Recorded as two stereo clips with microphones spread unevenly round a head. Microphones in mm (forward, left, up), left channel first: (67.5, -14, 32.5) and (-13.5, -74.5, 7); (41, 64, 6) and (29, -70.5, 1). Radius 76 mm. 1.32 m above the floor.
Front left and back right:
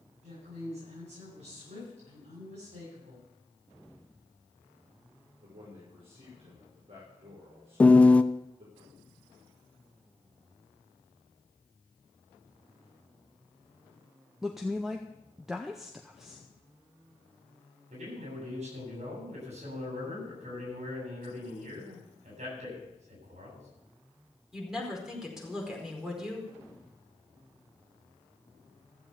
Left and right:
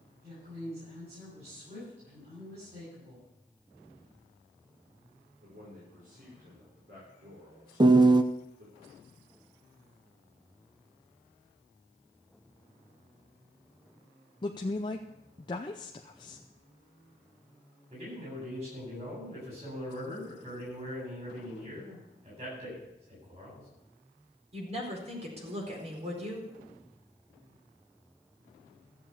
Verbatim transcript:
Jacqueline's answer was swift and unmistakable. But when they perceived him at the back door also, looked to me like dye stuffs. Again, it would be interesting to know if a similar murder occurred anywhere in the intervening year at that date, Saint Quarles. You'd never think it to look at me, would you?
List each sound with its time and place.
0.2 s a woman speaking: 145° right, 8.5 m
5.4 s a man speaking: 125° right, 5 m
7.8 s a piano: 50° right, 0.7 m
14.4 s a woman speaking: 140° left, 0.6 m
17.9 s a man speaking: 150° right, 7.5 m
24.5 s a woman speaking: 55° right, 4.5 m